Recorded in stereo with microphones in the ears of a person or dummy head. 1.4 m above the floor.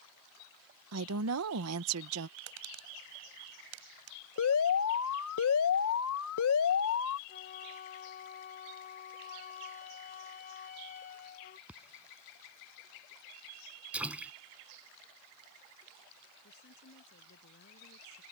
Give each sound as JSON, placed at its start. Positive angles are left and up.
{"t": 0.9, "sound": "a woman speaking", "side_deg": -90}
{"t": 2.4, "sound": "tapping", "side_deg": -85}
{"t": 4.4, "sound": "an alarm", "side_deg": 80}
{"t": 7.3, "sound": "a flute", "side_deg": 45}
{"t": 11.7, "sound": "a splash", "side_deg": -10}
{"t": 16.4, "sound": "a woman speaking", "side_deg": 60}